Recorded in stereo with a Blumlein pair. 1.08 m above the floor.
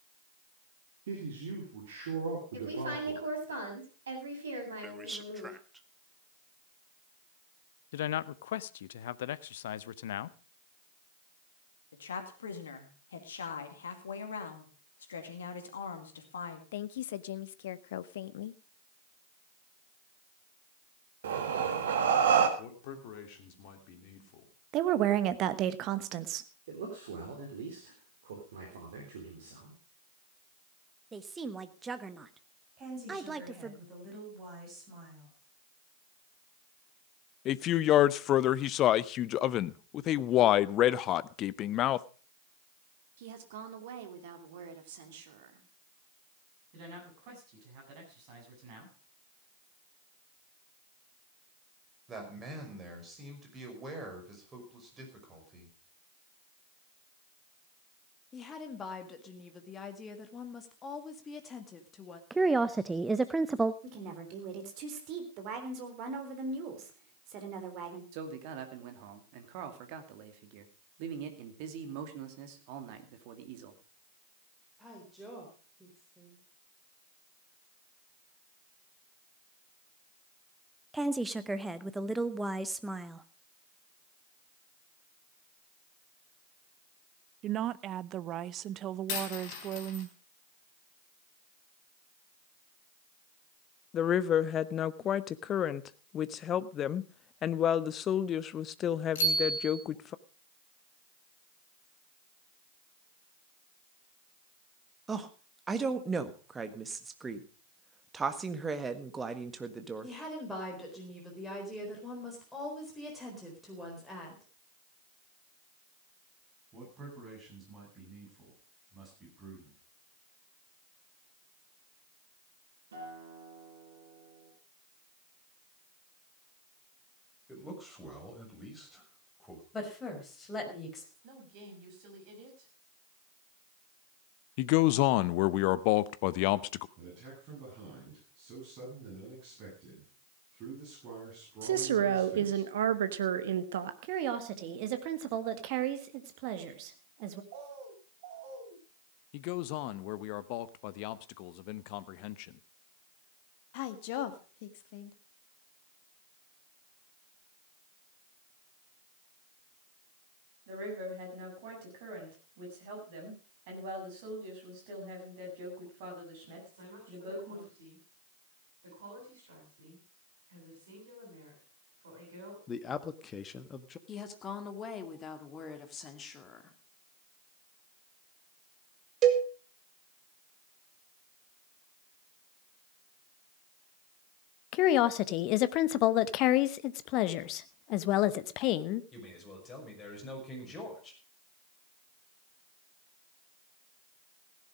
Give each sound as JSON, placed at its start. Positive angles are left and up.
{"t": 1.1, "sound": "a man speaking", "azimuth_deg": -60, "distance_m": 3.0}
{"t": 2.5, "sound": "a woman speaking", "azimuth_deg": -70, "distance_m": 7.0}
{"t": 4.8, "sound": "a man speaking", "azimuth_deg": -10, "distance_m": 1.4}
{"t": 7.9, "sound": "a man speaking", "azimuth_deg": 60, "distance_m": 0.7}
{"t": 11.9, "sound": "a woman speaking", "azimuth_deg": 65, "distance_m": 2.0}
{"t": 16.7, "sound": "a woman speaking", "azimuth_deg": 55, "distance_m": 0.7}
{"t": 21.2, "sound": "breathing", "azimuth_deg": -60, "distance_m": 1.9}
{"t": 22.6, "sound": "a man speaking", "azimuth_deg": 45, "distance_m": 3.0}
{"t": 24.7, "sound": "a woman speaking", "azimuth_deg": -35, "distance_m": 1.2}
{"t": 26.7, "sound": "a man speaking", "azimuth_deg": -60, "distance_m": 3.5}
{"t": 31.1, "sound": "a woman speaking", "azimuth_deg": -15, "distance_m": 1.3}
{"t": 32.8, "sound": "a woman speaking", "azimuth_deg": -30, "distance_m": 9.0}
{"t": 37.5, "sound": "a man speaking", "azimuth_deg": 35, "distance_m": 0.6}
{"t": 43.2, "sound": "a woman speaking", "azimuth_deg": -55, "distance_m": 2.5}
{"t": 46.7, "sound": "a man speaking", "azimuth_deg": -45, "distance_m": 8.0}
{"t": 52.1, "sound": "a man speaking", "azimuth_deg": -20, "distance_m": 5.5}
{"t": 58.3, "sound": "a woman speaking", "azimuth_deg": 20, "distance_m": 2.0}
{"t": 62.3, "sound": "a woman speaking", "azimuth_deg": -10, "distance_m": 0.6}
{"t": 63.8, "sound": "a woman speaking", "azimuth_deg": -40, "distance_m": 3.5}
{"t": 68.1, "sound": "a man speaking", "azimuth_deg": -45, "distance_m": 2.5}
{"t": 74.8, "sound": "a woman speaking", "azimuth_deg": -5, "distance_m": 4.5}
{"t": 80.9, "sound": "a woman speaking", "azimuth_deg": -5, "distance_m": 1.1}
{"t": 87.4, "sound": "a woman speaking", "azimuth_deg": -30, "distance_m": 0.6}
{"t": 89.1, "sound": "a dropped coin", "azimuth_deg": 45, "distance_m": 4.0}
{"t": 93.9, "sound": "a woman speaking", "azimuth_deg": 30, "distance_m": 0.7}
{"t": 99.2, "sound": "a bicycle bell", "azimuth_deg": 60, "distance_m": 3.5}
{"t": 105.1, "sound": "a woman speaking", "azimuth_deg": -15, "distance_m": 1.6}
{"t": 110.0, "sound": "a woman speaking", "azimuth_deg": 5, "distance_m": 4.0}
{"t": 116.7, "sound": "a man speaking", "azimuth_deg": -20, "distance_m": 10.0}
{"t": 122.9, "sound": "a guitar", "azimuth_deg": -65, "distance_m": 5.5}
{"t": 127.5, "sound": "a man speaking", "azimuth_deg": 0, "distance_m": 6.5}
{"t": 129.7, "sound": "a woman speaking", "azimuth_deg": 15, "distance_m": 4.5}
{"t": 131.2, "sound": "a woman speaking", "azimuth_deg": -45, "distance_m": 5.5}
{"t": 134.6, "sound": "a man speaking", "azimuth_deg": 45, "distance_m": 0.7}
{"t": 137.0, "sound": "a man speaking", "azimuth_deg": -35, "distance_m": 8.0}
{"t": 141.6, "sound": "a woman speaking", "azimuth_deg": -60, "distance_m": 1.0}
{"t": 144.0, "sound": "a woman speaking", "azimuth_deg": -45, "distance_m": 2.0}
{"t": 147.5, "sound": "a bird", "azimuth_deg": -50, "distance_m": 4.0}
{"t": 149.3, "sound": "a man speaking", "azimuth_deg": 45, "distance_m": 0.8}
{"t": 153.7, "sound": "a woman speaking", "azimuth_deg": 50, "distance_m": 1.6}
{"t": 160.7, "sound": "a woman speaking", "azimuth_deg": -50, "distance_m": 7.5}
{"t": 166.7, "sound": "a woman speaking", "azimuth_deg": -65, "distance_m": 7.5}
{"t": 172.7, "sound": "a man speaking", "azimuth_deg": 25, "distance_m": 1.3}
{"t": 174.1, "sound": "a woman speaking", "azimuth_deg": 25, "distance_m": 2.0}
{"t": 179.2, "sound": "a cowbell", "azimuth_deg": -35, "distance_m": 2.0}
{"t": 184.7, "sound": "a woman speaking", "azimuth_deg": 40, "distance_m": 0.9}
{"t": 189.1, "sound": "a man speaking", "azimuth_deg": 15, "distance_m": 6.0}